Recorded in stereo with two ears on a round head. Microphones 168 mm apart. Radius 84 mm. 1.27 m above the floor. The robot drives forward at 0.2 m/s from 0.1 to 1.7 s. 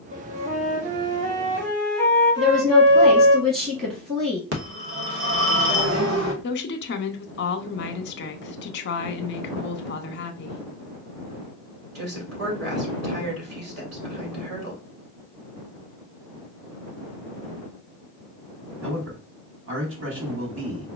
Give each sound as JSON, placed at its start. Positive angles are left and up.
{"t": 0.1, "sound": "a flute", "side_deg": -65, "distance_m": 1.5}
{"t": 2.4, "sound": "a woman speaking", "side_deg": -30, "distance_m": 0.9}
{"t": 4.5, "sound": "a phone ringing", "side_deg": -75, "distance_m": 1.0}
{"t": 6.4, "sound": "a woman speaking", "side_deg": 60, "distance_m": 0.6}
{"t": 11.9, "sound": "a woman speaking", "side_deg": -60, "distance_m": 2.5}
{"t": 18.8, "sound": "a man speaking", "side_deg": -80, "distance_m": 1.6}